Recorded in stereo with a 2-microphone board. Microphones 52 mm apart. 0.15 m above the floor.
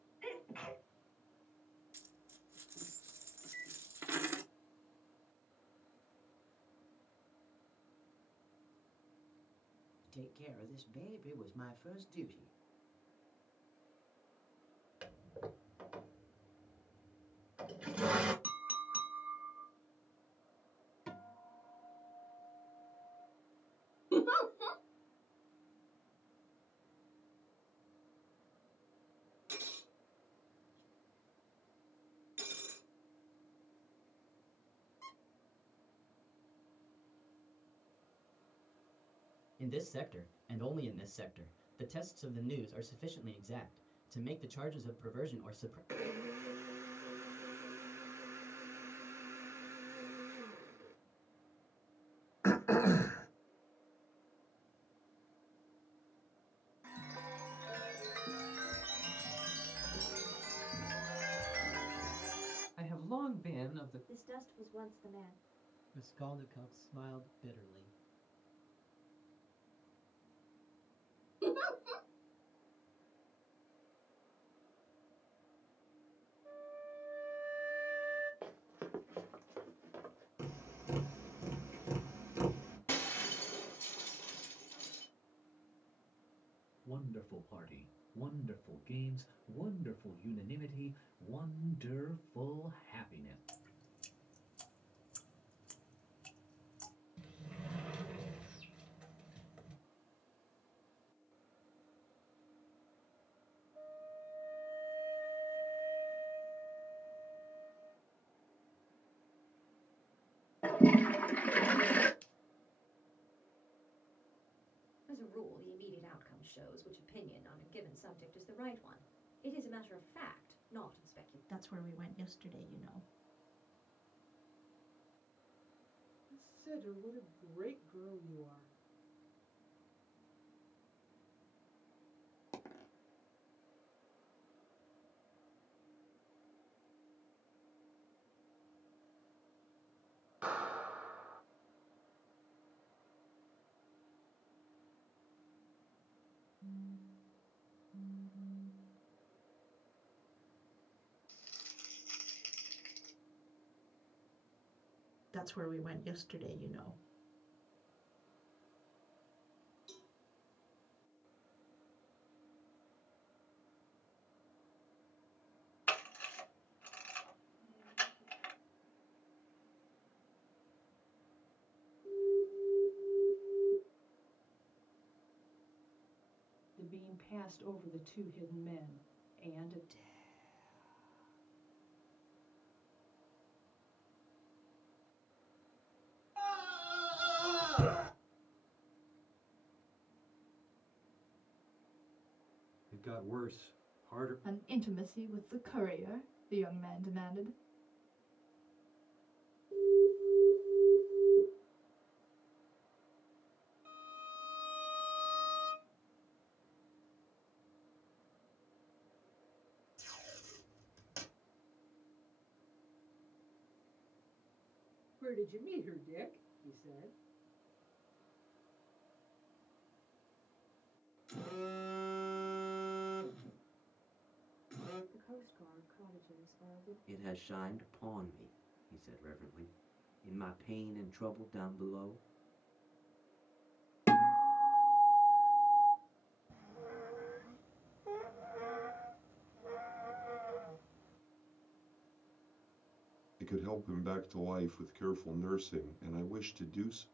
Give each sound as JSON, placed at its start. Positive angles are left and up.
{"t": 0.2, "sound": "a sneeze", "side_deg": 20, "distance_m": 1.3}
{"t": 1.9, "sound": "a dropped coin", "side_deg": -55, "distance_m": 0.5}
{"t": 3.4, "sound": "a microwave", "side_deg": 25, "distance_m": 1.2}
{"t": 10.0, "sound": "a woman speaking", "side_deg": 10, "distance_m": 1.4}
{"t": 15.0, "sound": "a toilet flushing", "side_deg": -25, "distance_m": 1.6}
{"t": 18.4, "sound": "a clink", "side_deg": -35, "distance_m": 0.9}
{"t": 21.1, "sound": "a guitar", "side_deg": 15, "distance_m": 1.2}
{"t": 24.1, "sound": "a giggle", "side_deg": 50, "distance_m": 0.8}
{"t": 29.5, "sound": "cutlery clinking", "side_deg": -55, "distance_m": 2.0}
{"t": 35.0, "sound": "a squeak", "side_deg": 75, "distance_m": 1.3}
{"t": 39.6, "sound": "a man speaking", "side_deg": 5, "distance_m": 1.2}
{"t": 45.9, "sound": "a blender", "side_deg": -70, "distance_m": 0.5}
{"t": 52.4, "sound": "throat clearing", "side_deg": 60, "distance_m": 0.6}
{"t": 56.8, "sound": "a chime", "side_deg": -50, "distance_m": 0.9}
{"t": 62.8, "sound": "a man speaking", "side_deg": 5, "distance_m": 1.8}
{"t": 64.1, "sound": "a woman speaking", "side_deg": -45, "distance_m": 2.5}
{"t": 65.9, "sound": "a man speaking", "side_deg": 15, "distance_m": 1.2}
{"t": 71.4, "sound": "a giggle", "side_deg": -35, "distance_m": 1.7}
{"t": 76.5, "sound": "a flute", "side_deg": -35, "distance_m": 0.8}
{"t": 78.4, "sound": "running footsteps", "side_deg": -25, "distance_m": 0.7}
{"t": 80.4, "sound": "tapping", "side_deg": -70, "distance_m": 2.0}
{"t": 82.9, "sound": "breaking glass", "side_deg": 55, "distance_m": 2.0}
{"t": 86.8, "sound": "a man speaking", "side_deg": 45, "distance_m": 1.7}
{"t": 93.5, "sound": "dripping", "side_deg": 25, "distance_m": 0.5}
{"t": 97.2, "sound": "a sliding door", "side_deg": -20, "distance_m": 1.4}
{"t": 103.8, "sound": "a flute", "side_deg": -55, "distance_m": 2.5}
{"t": 110.6, "sound": "a toilet flushing", "side_deg": 35, "distance_m": 0.5}
{"t": 112.2, "sound": "scissors", "side_deg": 30, "distance_m": 0.6}
{"t": 115.1, "sound": "a woman speaking", "side_deg": 50, "distance_m": 2.0}
{"t": 121.5, "sound": "a woman speaking", "side_deg": -10, "distance_m": 1.2}
{"t": 126.3, "sound": "a woman speaking", "side_deg": -40, "distance_m": 1.9}
{"t": 132.5, "sound": "a dropped coin", "side_deg": 85, "distance_m": 0.7}
{"t": 140.4, "sound": "a clap", "side_deg": -30, "distance_m": 1.2}
{"t": 146.6, "sound": "a phone buzzing", "side_deg": -5, "distance_m": 1.4}
{"t": 151.3, "sound": "crumpling", "side_deg": 35, "distance_m": 0.8}
{"t": 155.3, "sound": "a woman speaking", "side_deg": -5, "distance_m": 1.4}
{"t": 159.9, "sound": "a cowbell", "side_deg": -5, "distance_m": 1.7}
{"t": 165.9, "sound": "a camera shutter", "side_deg": 40, "distance_m": 1.5}
{"t": 172.1, "sound": "an alarm", "side_deg": 25, "distance_m": 1.2}
{"t": 176.8, "sound": "a woman speaking", "side_deg": 35, "distance_m": 1.4}
{"t": 179.9, "sound": "whispering", "side_deg": -10, "distance_m": 1.0}
{"t": 186.4, "sound": "a scream", "side_deg": -35, "distance_m": 1.3}
{"t": 192.9, "sound": "a man speaking", "side_deg": -40, "distance_m": 1.2}
{"t": 194.4, "sound": "a woman speaking", "side_deg": -25, "distance_m": 1.4}
{"t": 199.7, "sound": "an alarm", "side_deg": -35, "distance_m": 2.5}
{"t": 203.8, "sound": "a violin", "side_deg": -45, "distance_m": 1.8}
{"t": 210.0, "sound": "tape being pulled", "side_deg": -70, "distance_m": 2.5}
{"t": 215.2, "sound": "a woman speaking", "side_deg": -50, "distance_m": 2.0}
{"t": 221.3, "sound": "a phone buzzing", "side_deg": 15, "distance_m": 1.5}
{"t": 225.1, "sound": "a woman speaking", "side_deg": -50, "distance_m": 2.5}
{"t": 227.1, "sound": "a man speaking", "side_deg": 0, "distance_m": 1.2}
{"t": 234.1, "sound": "a guitar", "side_deg": 50, "distance_m": 0.5}
{"t": 236.5, "sound": "a squeak", "side_deg": -45, "distance_m": 0.8}
{"t": 243.4, "sound": "a man speaking", "side_deg": -15, "distance_m": 1.2}